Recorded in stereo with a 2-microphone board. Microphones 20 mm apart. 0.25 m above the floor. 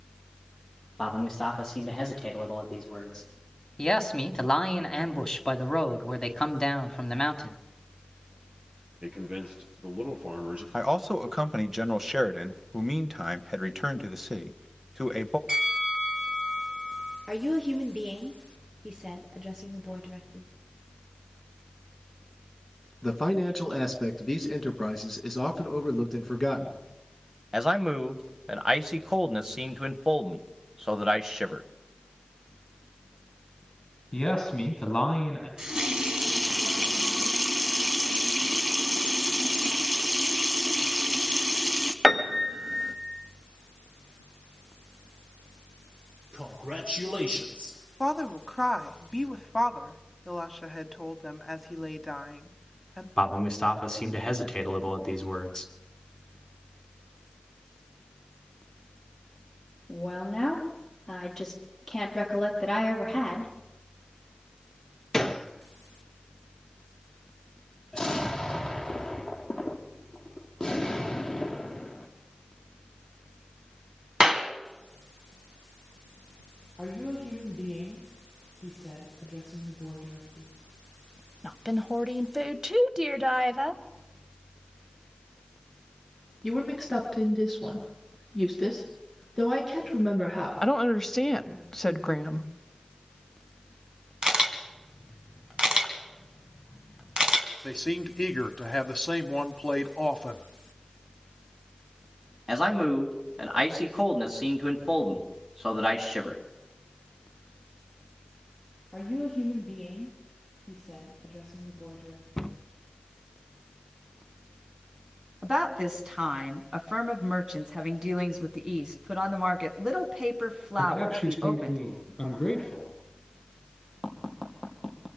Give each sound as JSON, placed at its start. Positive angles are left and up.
{"t": 1.0, "sound": "a man speaking", "side_deg": 0, "distance_m": 7.0}
{"t": 3.8, "sound": "a man speaking", "side_deg": 30, "distance_m": 1.6}
{"t": 9.0, "sound": "a man speaking", "side_deg": -75, "distance_m": 5.5}
{"t": 10.7, "sound": "a man speaking", "side_deg": -20, "distance_m": 0.9}
{"t": 15.5, "sound": "a bell", "side_deg": -45, "distance_m": 6.0}
{"t": 17.3, "sound": "a woman speaking", "side_deg": -40, "distance_m": 4.5}
{"t": 23.0, "sound": "a man speaking", "side_deg": 0, "distance_m": 2.5}
{"t": 27.5, "sound": "a man speaking", "side_deg": -30, "distance_m": 1.1}
{"t": 34.1, "sound": "a man speaking", "side_deg": 40, "distance_m": 3.0}
{"t": 35.6, "sound": "a running tap", "side_deg": -40, "distance_m": 1.2}
{"t": 42.0, "sound": "a piano", "side_deg": -15, "distance_m": 1.3}
{"t": 46.3, "sound": "a man speaking", "side_deg": -55, "distance_m": 7.0}
{"t": 48.0, "sound": "a woman speaking", "side_deg": -10, "distance_m": 1.3}
{"t": 53.2, "sound": "a man speaking", "side_deg": 30, "distance_m": 2.5}
{"t": 59.9, "sound": "a woman speaking", "side_deg": 10, "distance_m": 7.0}
{"t": 65.1, "sound": "a gunshot", "side_deg": 20, "distance_m": 1.3}
{"t": 67.9, "sound": "an explosion", "side_deg": 25, "distance_m": 3.5}
{"t": 74.2, "sound": "a clap", "side_deg": -35, "distance_m": 2.0}
{"t": 76.8, "sound": "a woman speaking", "side_deg": -20, "distance_m": 8.0}
{"t": 81.4, "sound": "a woman speaking", "side_deg": -30, "distance_m": 1.0}
{"t": 86.4, "sound": "a woman speaking", "side_deg": -5, "distance_m": 4.0}
{"t": 90.6, "sound": "a woman speaking", "side_deg": 20, "distance_m": 1.0}
{"t": 94.2, "sound": "a camera shutter", "side_deg": -45, "distance_m": 2.5}
{"t": 97.6, "sound": "a man speaking", "side_deg": 40, "distance_m": 1.2}
{"t": 102.5, "sound": "a man speaking", "side_deg": -30, "distance_m": 2.5}
{"t": 108.9, "sound": "a woman speaking", "side_deg": 5, "distance_m": 7.0}
{"t": 112.4, "sound": "a cupboard door", "side_deg": 25, "distance_m": 0.8}
{"t": 115.4, "sound": "a woman speaking", "side_deg": -45, "distance_m": 2.0}
{"t": 120.8, "sound": "a man speaking", "side_deg": 35, "distance_m": 9.0}
{"t": 124.0, "sound": "tapping", "side_deg": -10, "distance_m": 3.0}